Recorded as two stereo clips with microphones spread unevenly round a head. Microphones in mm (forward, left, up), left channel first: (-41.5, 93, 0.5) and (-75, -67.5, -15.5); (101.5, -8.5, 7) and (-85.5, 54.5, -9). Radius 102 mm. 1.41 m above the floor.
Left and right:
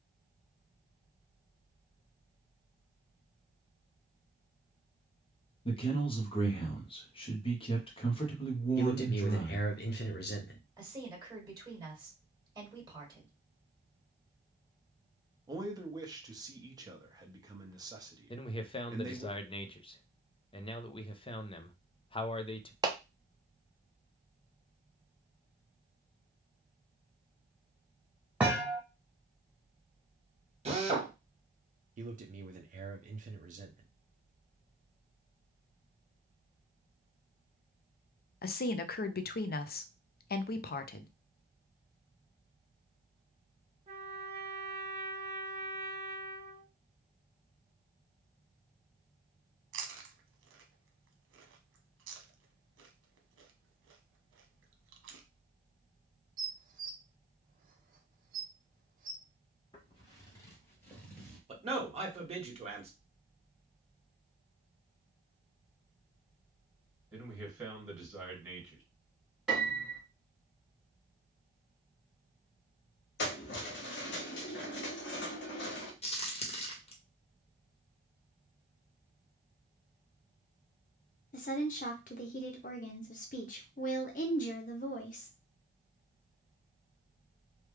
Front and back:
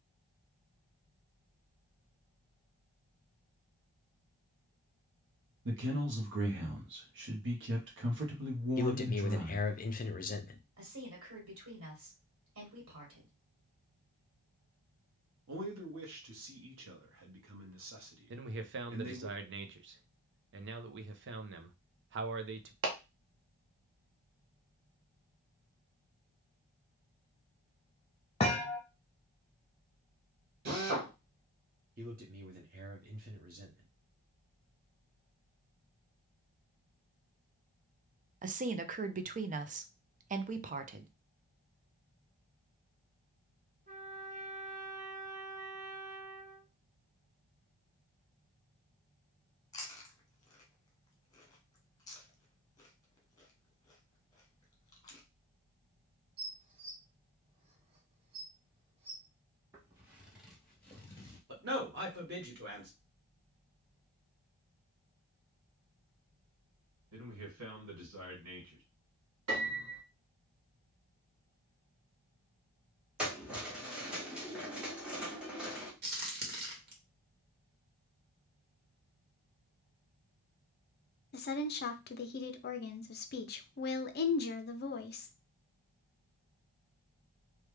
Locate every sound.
5.7 s a man speaking: 140° left, 0.8 m
8.8 s a man speaking: 30° left, 0.7 m
10.8 s a woman speaking: 170° right, 1.8 m
15.5 s a man speaking: 170° right, 1.1 m
18.3 s a man speaking: 135° left, 0.6 m
22.8 s a clap: 170° right, 0.7 m
28.4 s a thud: 15° right, 0.8 m
30.6 s a drill: 155° right, 1.7 m
32.0 s a man speaking: 145° right, 0.6 m
38.4 s a woman speaking: 110° left, 0.5 m
43.9 s a trumpet: 150° right, 0.9 m
49.7 s chewing: 90° right, 0.8 m
56.4 s dishes clattering: 135° right, 0.7 m
59.7 s footsteps: 90° left, 1.6 m; by 61.4 s 5° left, 1.5 m
61.5 s a man speaking: 155° right, 1.5 m
67.1 s a man speaking: 170° right, 1.9 m
69.5 s a piano: 170° left, 1.7 m
73.2 s keys jangling: 75° left, 1.1 m
76.0 s a crack: 125° left, 1.2 m
81.3 s a woman speaking: 25° left, 0.6 m